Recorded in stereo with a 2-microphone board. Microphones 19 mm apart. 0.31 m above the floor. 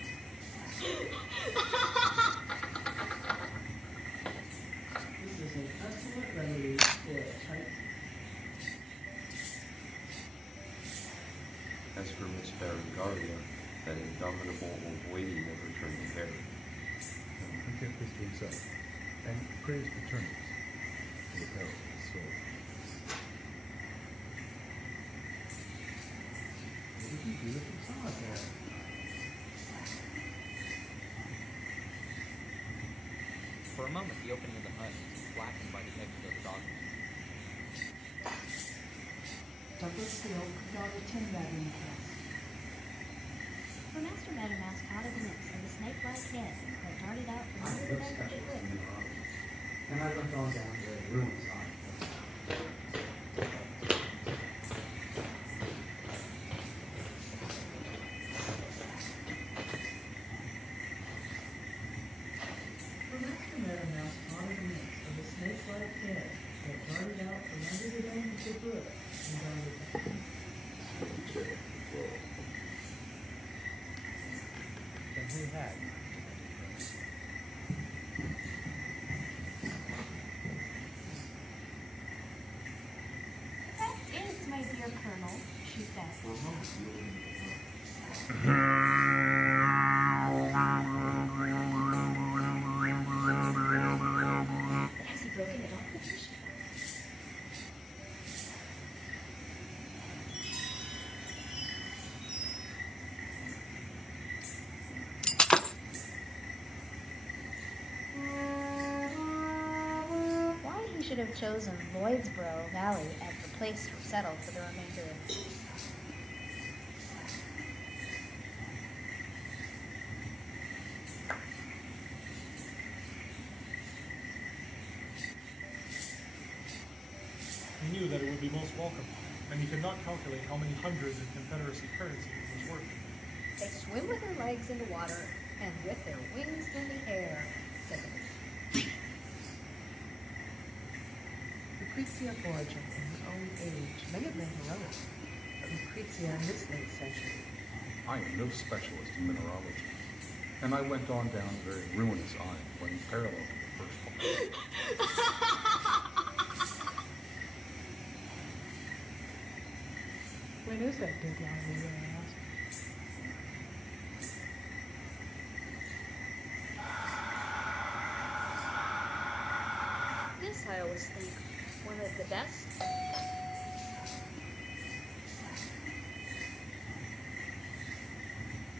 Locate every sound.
0.8 s laughter: 5° left (ahead or behind), 2 m; by 2.4 s 20° right (ahead or behind), 1.4 m
2.5 s a squeak: 45° left (ahead or behind), 1.7 m
5.2 s a woman speaking: 75° right (ahead or behind), 7.5 m
6.8 s a camera shutter: 15° left (ahead or behind), 0.6 m
12.0 s a man speaking: 15° left (ahead or behind), 1.6 m
17.4 s a man speaking: 10° left (ahead or behind), 1.1 m
23.1 s crumpling: 35° right (ahead or behind), 8 m
27.0 s a man speaking: 35° right (ahead or behind), 4.5 m
33.8 s a man speaking: 25° left (ahead or behind), 0.9 m
38.2 s breaking glass: 65° right (ahead or behind), 9 m
39.8 s a woman speaking: centre (ahead or behind), 2.5 m
43.9 s a woman speaking: 15° left (ahead or behind), 2 m
47.6 s a man speaking: 50° right (ahead or behind), 8.5 m
52.0 s footsteps: 35° right (ahead or behind), 2.5 m
58.3 s footsteps: 45° right (ahead or behind), 1.2 m; by 63.2 s 85° right, 3.5 m
63.1 s a woman speaking: 10° right (ahead or behind), 3.5 m
69.9 s a squeak: 5° right (ahead or behind), 2.5 m
75.2 s a man speaking: 45° right (ahead or behind), 1.3 m
77.7 s running footsteps: 60° right (ahead or behind), 3 m; by 81.3 s 85° right, 4.5 m
83.7 s a woman speaking: 25° left (ahead or behind), 1.9 m
86.2 s a man speaking: 50° right (ahead or behind), 3.5 m
88.3 s singing: 40° right (ahead or behind), 0.8 m
95.0 s a woman speaking: 45° right (ahead or behind), 6 m
100.3 s a chime: 75° right (ahead or behind), 7.5 m
105.2 s breaking glass: 45° left (ahead or behind), 0.6 m
108.1 s a flute: 35° right (ahead or behind), 2.5 m
110.6 s a woman speaking: 15° left (ahead or behind), 1.4 m
115.3 s a cowbell: 60° right (ahead or behind), 5.5 m
121.3 s a clap: 40° right (ahead or behind), 1.6 m
127.8 s a man speaking: 40° right (ahead or behind), 2.0 m
133.6 s a woman speaking: 15° right (ahead or behind), 1.2 m
138.7 s a clunk: 30° left (ahead or behind), 3 m
141.8 s a woman speaking: 5° right (ahead or behind), 2 m
148.1 s a man speaking: 35° left (ahead or behind), 1.2 m
154.2 s laughter: 10° right (ahead or behind), 0.9 m
160.7 s a woman speaking: 5° right (ahead or behind), 1.4 m
166.8 s breathing: 50° right (ahead or behind), 9 m
170.4 s a woman speaking: 25° right (ahead or behind), 1.1 m
172.8 s a doorbell: 10° left (ahead or behind), 1.7 m